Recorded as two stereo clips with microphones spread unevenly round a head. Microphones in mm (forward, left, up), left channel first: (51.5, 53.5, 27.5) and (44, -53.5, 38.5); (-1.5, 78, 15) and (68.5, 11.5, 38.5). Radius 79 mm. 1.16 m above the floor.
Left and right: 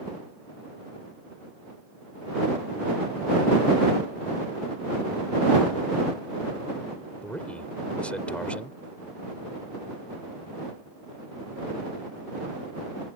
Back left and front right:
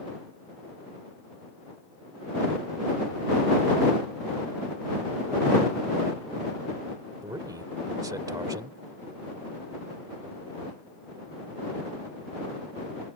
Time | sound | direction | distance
7.2 | a man speaking | 5° left | ?